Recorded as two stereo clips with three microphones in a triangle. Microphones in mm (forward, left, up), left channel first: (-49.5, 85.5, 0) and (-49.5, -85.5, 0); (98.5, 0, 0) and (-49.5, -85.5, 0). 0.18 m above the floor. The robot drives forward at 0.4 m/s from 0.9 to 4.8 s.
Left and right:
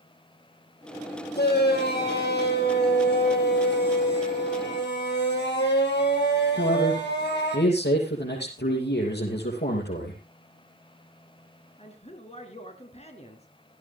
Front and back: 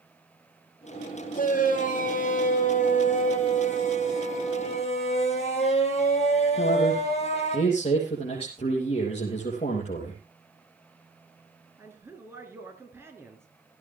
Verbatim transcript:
However, he is safe for the next three years in his reformatory. And who are your companions?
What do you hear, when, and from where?
1.4 s a shout: 70° left, 6.5 m; by 7.6 s 85° left, 6 m
6.6 s a man speaking: 85° left, 5 m
11.8 s a man speaking: 135° left, 3 m